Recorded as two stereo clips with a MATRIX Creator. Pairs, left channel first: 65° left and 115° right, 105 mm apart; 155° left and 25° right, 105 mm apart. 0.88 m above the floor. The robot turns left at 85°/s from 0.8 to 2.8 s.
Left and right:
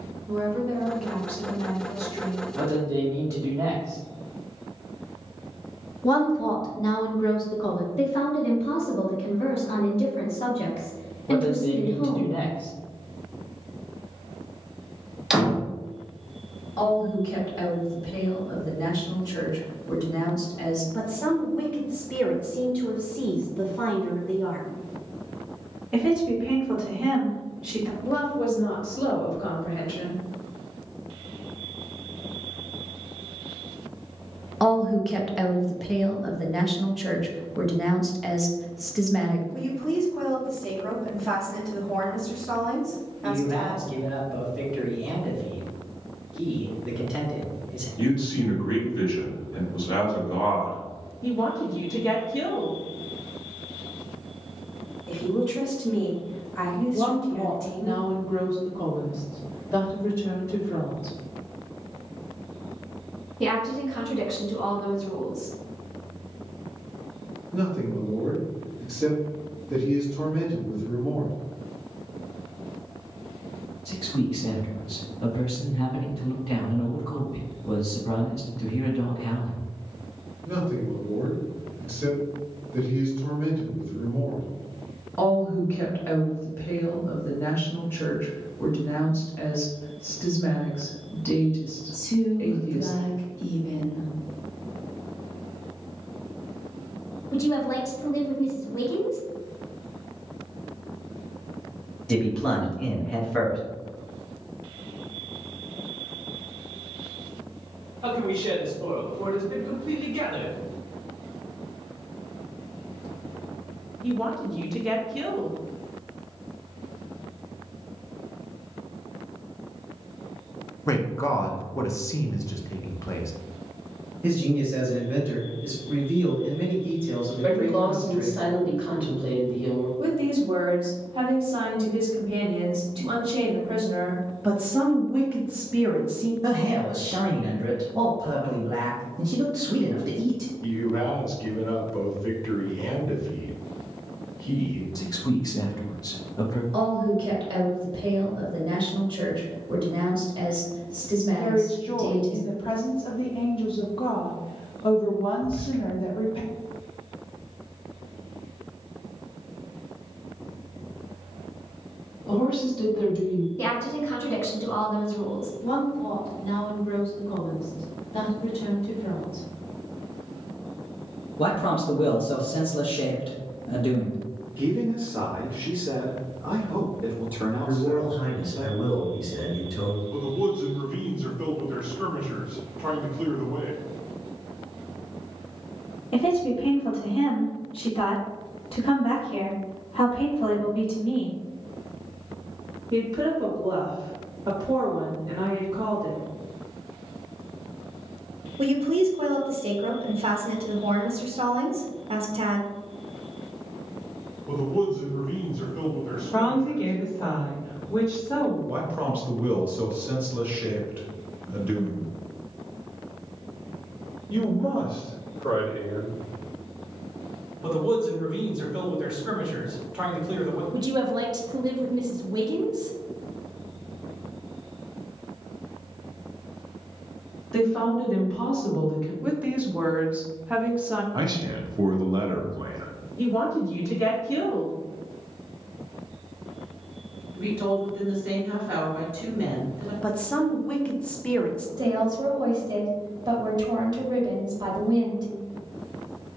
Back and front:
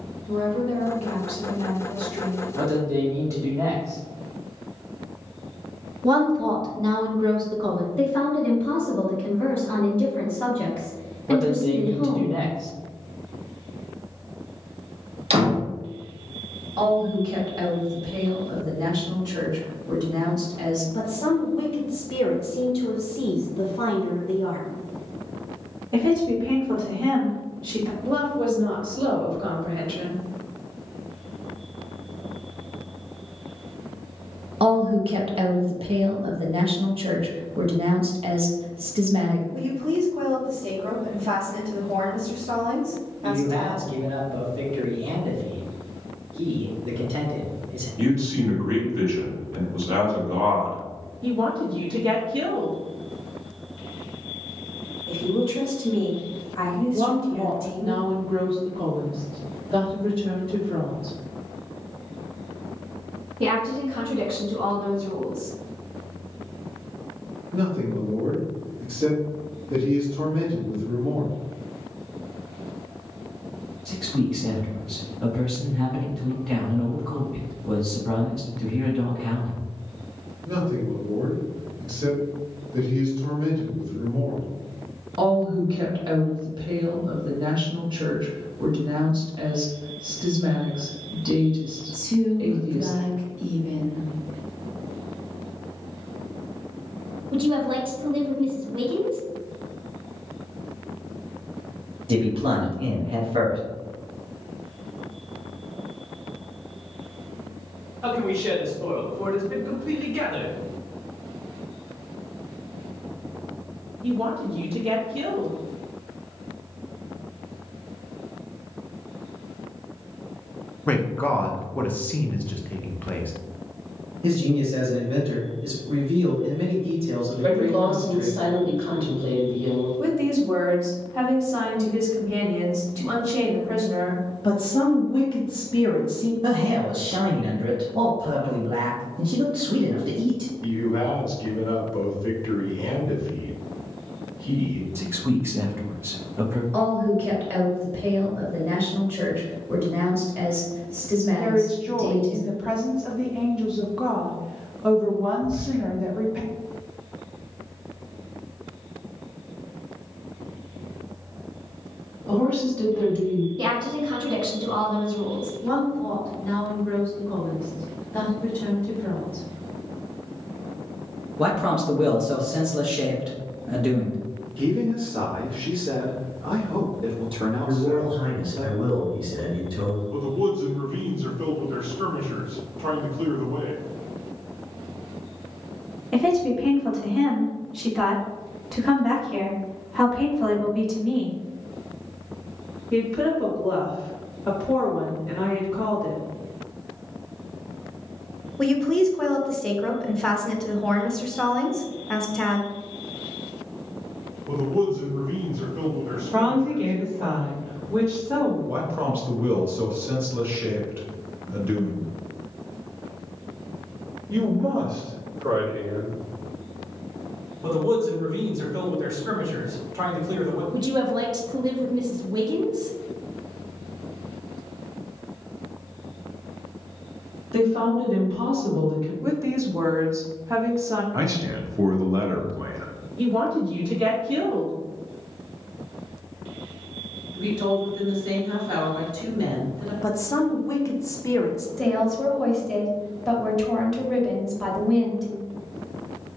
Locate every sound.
0.3 s a woman speaking: 175° right, 1.4 m; by 2.5 s 45° left, 1.4 m
2.5 s a man speaking: 45° right, 1.1 m; by 4.0 s 70° right, 1.1 m
6.0 s a woman speaking: 20° left, 0.8 m
8.0 s a woman speaking: 80° left, 0.9 m
11.3 s a man speaking: 70° left, 0.8 m
15.3 s a door slam: 25° right, 0.9 m
16.8 s a woman speaking: 20° left, 1.6 m
20.9 s a woman speaking: 140° left, 0.7 m
25.9 s a woman speaking: 35° right, 1.3 m
28.0 s a woman speaking: 20° left, 2.0 m
34.6 s a woman speaking: 25° right, 0.6 m
39.5 s a woman speaking: 20° right, 1.6 m
43.2 s a man speaking: 30° right, 1.5 m
48.0 s a man speaking: 30° left, 1.4 m
51.2 s a woman speaking: 15° left, 1.3 m
55.1 s a woman speaking: 115° left, 1.2 m
56.9 s a woman speaking: straight ahead, 2.0 m
63.4 s a woman speaking: 25° right, 1.0 m
67.5 s a man speaking: 25° right, 1.3 m
73.8 s a man speaking: 60° left, 1.5 m
80.5 s a man speaking: 55° right, 1.5 m
85.2 s a woman speaking: 5° left, 1.1 m
91.9 s a woman speaking: 35° left, 0.8 m
97.3 s a woman speaking: 10° left, 0.8 m
102.1 s a man speaking: 15° right, 1.0 m
108.0 s a man speaking: 85° right, 1.2 m
114.0 s a woman speaking: 25° right, 0.6 m
120.9 s a man speaking: 95° left, 0.5 m
124.2 s a man speaking: 45° right, 1.4 m
127.4 s a woman speaking: 35° right, 1.9 m
130.0 s a woman speaking: 85° right, 1.0 m
134.4 s a woman speaking: 170° left, 0.8 m
136.4 s a man speaking: 60° right, 0.7 m
140.6 s a man speaking: 115° left, 1.0 m
144.9 s a man speaking: 35° left, 0.6 m
146.7 s a woman speaking: 85° right, 1.6 m
151.4 s a woman speaking: 55° left, 0.6 m
155.4 s whispering: 15° right, 1.1 m
162.3 s a woman speaking: 85° left, 1.4 m
163.6 s a woman speaking: 5° left, 1.2 m
165.6 s a woman speaking: 80° left, 1.1 m
171.4 s a man speaking: 60° left, 0.7 m
174.6 s a man speaking: 40° right, 1.0 m
177.7 s a man speaking: 25° right, 1.2 m
180.1 s a man speaking: 35° right, 1.4 m
186.1 s a woman speaking: 65° left, 1.1 m
192.9 s a woman speaking: 130° right, 0.8 m
198.6 s a woman speaking: 120° right, 0.6 m
204.5 s a man speaking: straight ahead, 1.1 m
206.3 s a woman speaking: 25° left, 1.3 m
208.7 s a man speaking: 65° right, 0.7 m
214.3 s a man speaking: 25° left, 1.2 m
217.6 s a man speaking: 40° right, 1.1 m
220.7 s a woman speaking: 70° right, 0.6 m
227.5 s a woman speaking: 15° right, 1.8 m
229.2 s a woman speaking: 50° right, 0.5 m
231.1 s a man speaking: 75° right, 0.6 m
233.2 s a woman speaking: 10° left, 1.8 m
237.3 s a woman speaking: 45° right, 1.5 m
240.0 s a woman speaking: 135° left, 0.6 m
241.8 s a woman speaking: 115° right, 1.0 m